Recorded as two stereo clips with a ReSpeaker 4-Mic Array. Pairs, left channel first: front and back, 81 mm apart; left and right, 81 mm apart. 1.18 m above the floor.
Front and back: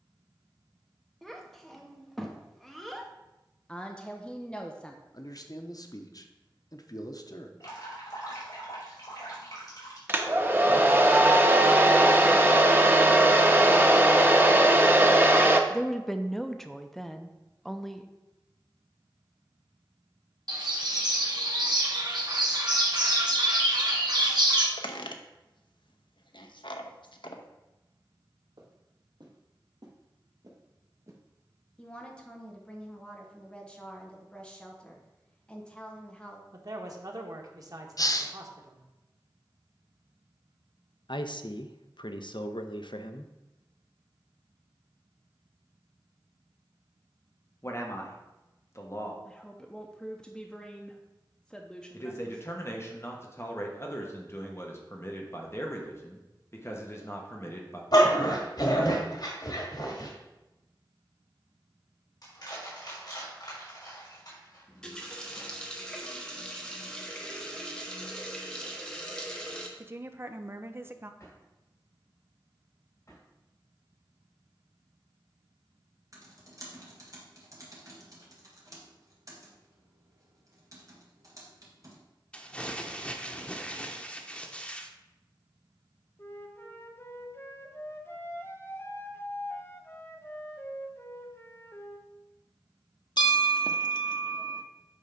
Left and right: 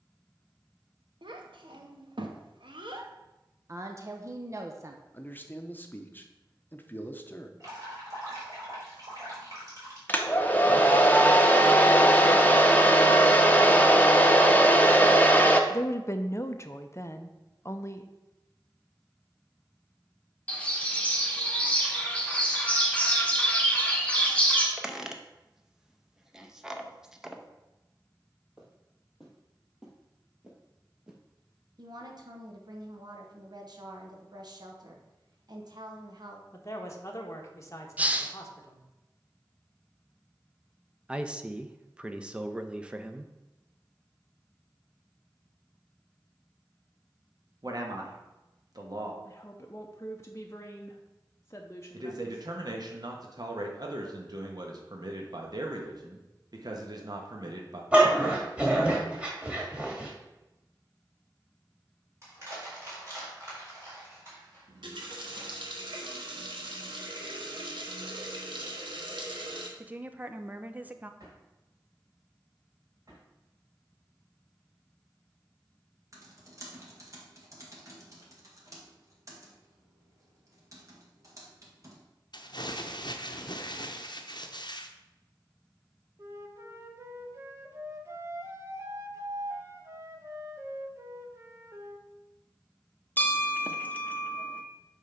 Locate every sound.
1.2 s a child speaking: 85° right, 1.2 m
3.7 s a woman speaking: 75° right, 0.7 m
5.1 s a man speaking: 25° left, 0.8 m
7.6 s dripping: 40° right, 4.5 m
10.1 s a hair dryer: 140° left, 0.7 m
15.7 s a woman speaking: 90° left, 0.6 m
20.5 s a bird: 160° left, 1.3 m
24.8 s a squeak: 10° right, 0.7 m
28.6 s footsteps: 175° right, 2.5 m; by 31.2 s 165° right, 1.3 m
31.8 s a woman speaking: 75° right, 1.2 m
36.5 s a man speaking: 140° left, 1.2 m
38.0 s a hiss: 25° right, 0.6 m
41.1 s a man speaking: 15° right, 0.6 m
47.6 s a man speaking: 55° right, 1.3 m
49.2 s a woman speaking: 80° left, 0.7 m
51.9 s a man speaking: 55° right, 1.1 m
57.9 s a dog barking: 20° right, 1.7 m
62.2 s crushing: 35° right, 4 m
64.7 s a running tap: 80° right, 1.3 m
69.8 s a woman speaking: 145° right, 0.6 m
71.2 s a drawer: 50° right, 3 m
76.1 s typing on a keyboard: 135° right, 2.0 m
82.3 s crumpling: 75° left, 0.7 m
86.2 s a flute: 50° right, 0.9 m
93.2 s a bell: 20° left, 0.7 m